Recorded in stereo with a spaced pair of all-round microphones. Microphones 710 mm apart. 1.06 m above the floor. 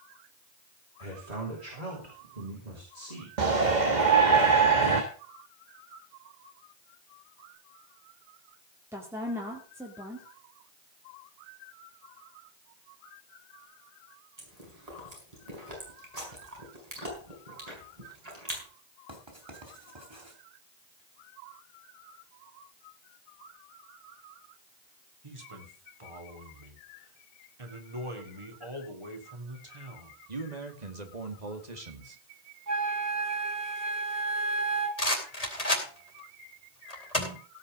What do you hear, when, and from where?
1.0 s a man speaking: 80° right, 4 m
3.4 s a shout: 85° right, 1.8 m
8.9 s a woman speaking: 5° right (ahead or behind), 2 m
14.4 s chewing: 60° right (ahead or behind), 5 m
19.1 s writing: 40° right (ahead or behind), 4 m
25.2 s a man speaking: 45° right (ahead or behind), 3 m
30.3 s a man speaking: 70° right (ahead or behind), 2.5 m
32.7 s a flute: 75° right (ahead or behind), 7 m
35.0 s a rattle: 60° left (ahead or behind), 4 m